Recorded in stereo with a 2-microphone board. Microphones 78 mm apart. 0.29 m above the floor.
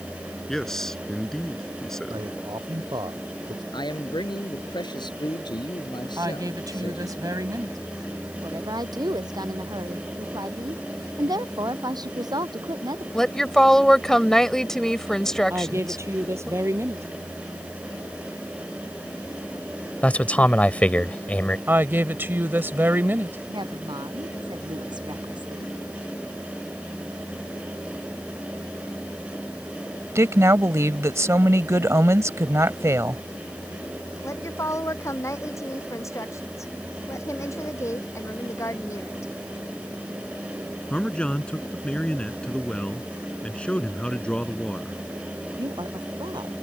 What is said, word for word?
Yes, indeed, he said. I have often thought that I am bringing the precious food to you myself. I gave it to you this very minute. Whatever I do is done in a hurry, replied he, and therefore if I should resolve to quit medicine. Let your follower come nightly to me for instructions. I gave it to you this very minute. That's what Tom and I figured, Amory. I gave it to you this very minute. Never mind, said Lucas recklessly. Dick now believed that so many good omens could not fail. Let your follower come nightly to me for instructions. Let him enter the gate and room in the garden near it. Farmer John took the marionette to the well and showed him how to draw the water. You are a fraud,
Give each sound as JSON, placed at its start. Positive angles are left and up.
{"t": 0.5, "sound": "a man speaking", "side_deg": 5}
{"t": 2.1, "sound": "a man speaking", "side_deg": -65}
{"t": 3.7, "sound": "a man speaking", "side_deg": 70}
{"t": 6.2, "sound": "a woman speaking", "side_deg": -50}
{"t": 8.4, "sound": "a woman speaking", "side_deg": -55}
{"t": 13.1, "sound": "a woman speaking", "side_deg": 5}
{"t": 15.5, "sound": "a woman speaking", "side_deg": -35}
{"t": 20.0, "sound": "a man speaking", "side_deg": 20}
{"t": 21.7, "sound": "a woman speaking", "side_deg": -25}
{"t": 23.5, "sound": "a woman speaking", "side_deg": -70}
{"t": 30.1, "sound": "a woman speaking", "side_deg": -40}
{"t": 34.2, "sound": "a woman speaking", "side_deg": 40}
{"t": 40.9, "sound": "a man speaking", "side_deg": 15}
{"t": 45.6, "sound": "a woman speaking", "side_deg": -75}